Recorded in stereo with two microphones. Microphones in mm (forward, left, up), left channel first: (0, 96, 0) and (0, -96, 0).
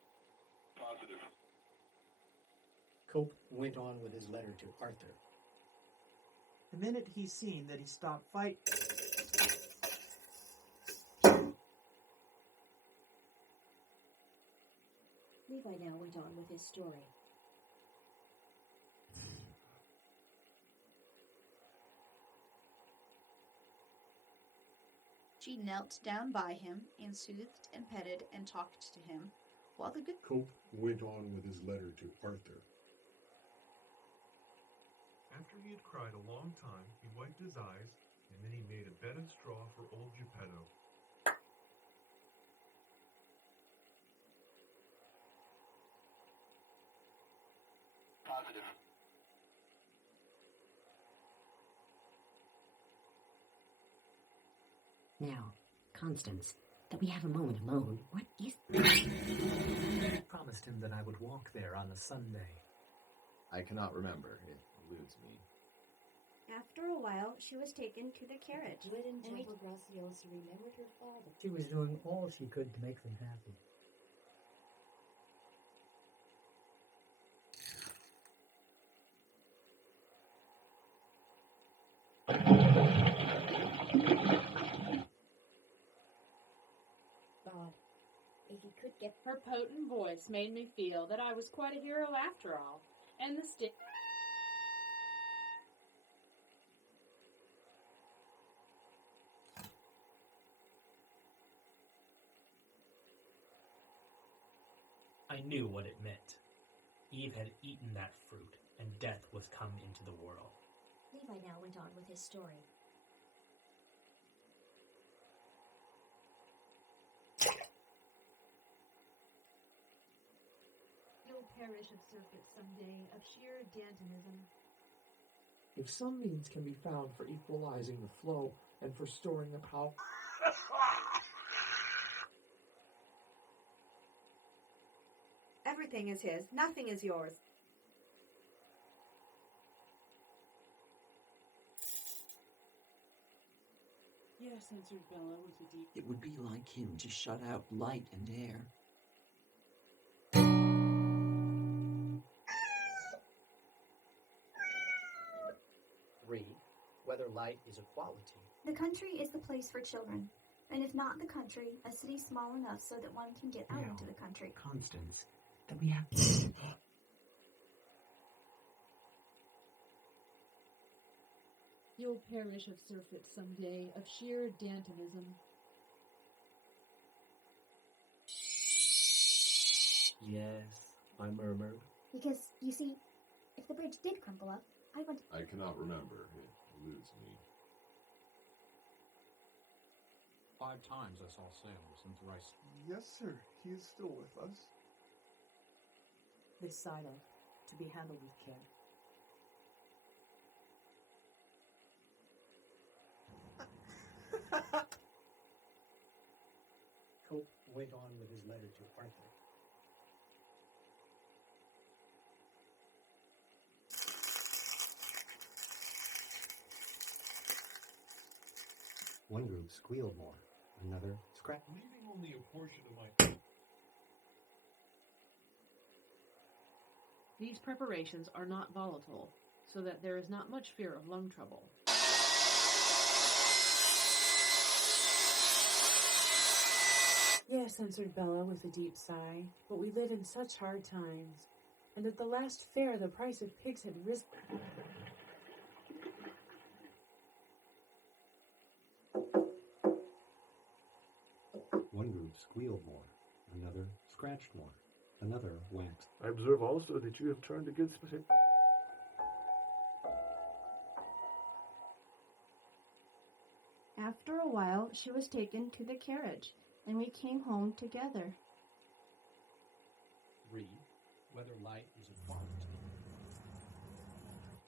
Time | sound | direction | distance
0.8 | a man speaking | 30° right (ahead or behind) | 1.5 m
3.1 | a man speaking | 40° right (ahead or behind) | 1.3 m
6.7 | a man speaking | 15° right (ahead or behind) | 1.0 m
8.7 | a thud | 20° right (ahead or behind) | 1.0 m
15.5 | a woman speaking | 30° left (ahead or behind) | 0.8 m
19.1 | breathing | 10° left (ahead or behind) | 1.4 m
25.4 | a woman speaking | 5° left (ahead or behind) | 1.0 m
30.2 | a man speaking | 45° right (ahead or behind) | 0.9 m
35.3 | a man speaking | 10° left (ahead or behind) | 1.9 m
41.3 | a clap | 40° left (ahead or behind) | 1.3 m
48.2 | a man speaking | 20° left (ahead or behind) | 1.0 m
55.2 | a woman speaking | 5° right (ahead or behind) | 0.7 m
58.7 | a sliding door | 60° left (ahead or behind) | 1.0 m
60.3 | a man speaking | 15° left (ahead or behind) | 1.3 m
63.5 | a man speaking | 20° left (ahead or behind) | 0.7 m
66.5 | a woman speaking | 45° right (ahead or behind) | 1.0 m
68.5 | a woman speaking | 35° left (ahead or behind) | 1.2 m
71.4 | a man speaking | 20° right (ahead or behind) | 1.3 m
77.5 | crushing | 55° right (ahead or behind) | 1.2 m
82.3 | a splash | 25° right (ahead or behind) | 1.0 m
87.5 | a woman speaking | 35° left (ahead or behind) | 1.7 m
89.2 | a woman speaking | 30° left (ahead or behind) | 1.1 m
93.8 | a trumpet | 45° left (ahead or behind) | 1.0 m
99.5 | tearing paper | 15° right (ahead or behind) | 1.6 m
105.3 | a man speaking | 15° left (ahead or behind) | 1.3 m
111.1 | a woman speaking | 5° right (ahead or behind) | 1.4 m
117.4 | a splash | 40° left (ahead or behind) | 0.7 m
121.2 | a woman speaking | 10° left (ahead or behind) | 2 m
125.8 | a woman speaking | 25° left (ahead or behind) | 1.2 m
130.0 | a cough | 15° left (ahead or behind) | 0.7 m
135.7 | a woman speaking | 45° right (ahead or behind) | 1.2 m
141.8 | a dropped coin | 65° right (ahead or behind) | 1.0 m
144.4 | a woman speaking | 30° left (ahead or behind) | 0.8 m
145.9 | a woman speaking | 5° right (ahead or behind) | 1.1 m
150.3 | a guitar | 55° right (ahead or behind) | 1.0 m
152.5 | a cat meowing | centre (ahead or behind) | 1.1 m
156.2 | a man speaking | 25° right (ahead or behind) | 1.5 m
158.6 | a woman speaking | 20° left (ahead or behind) | 1.9 m
163.7 | a woman speaking | 5° right (ahead or behind) | 1.6 m
166.1 | breathing | 35° left (ahead or behind) | 0.7 m
172.0 | a woman speaking | 25° right (ahead or behind) | 0.9 m
178.3 | a chime | centre (ahead or behind) | 1.4 m
180.2 | a man speaking | 5° left (ahead or behind) | 1.3 m
182.1 | a woman speaking | 20° left (ahead or behind) | 1.4 m
185.3 | a man speaking | 25° left (ahead or behind) | 1.6 m
190.6 | a man speaking | 25° right (ahead or behind) | 0.9 m
192.6 | a man speaking | 15° right (ahead or behind) | 0.8 m
196.6 | a woman speaking | 15° left (ahead or behind) | 0.7 m
203.3 | laughter | 15° right (ahead or behind) | 0.8 m
204.9 | typing on a keyboard | 45° right (ahead or behind) | 1.1 m
207.2 | a man speaking | 30° left (ahead or behind) | 1.3 m
213.9 | chopping | 15° left (ahead or behind) | 0.5 m
219.3 | a man speaking | 20° left (ahead or behind) | 1.1 m
221.7 | a man speaking | 15° right (ahead or behind) | 1.5 m
223.2 | a door slam | 40° right (ahead or behind) | 0.6 m
227.4 | a woman speaking | 5° left (ahead or behind) | 0.7 m
231.9 | sawing | centre (ahead or behind) | 1.4 m
237.5 | a woman speaking | 20° right (ahead or behind) | 1.7 m
244.3 | a splash | 15° right (ahead or behind) | 1.0 m
249.1 | knocking | 15° right (ahead or behind) | 1.1 m
251.9 | a man speaking | 30° left (ahead or behind) | 0.8 m
256.2 | a man speaking | 10° left (ahead or behind) | 0.9 m
258.3 | a piano | 85° left | 0.7 m
264.0 | a woman speaking | 20° right (ahead or behind) | 0.7 m
270.4 | a man speaking | 30° left (ahead or behind) | 1.4 m
272.1 | keys jangling | 15° right (ahead or behind) | 0.5 m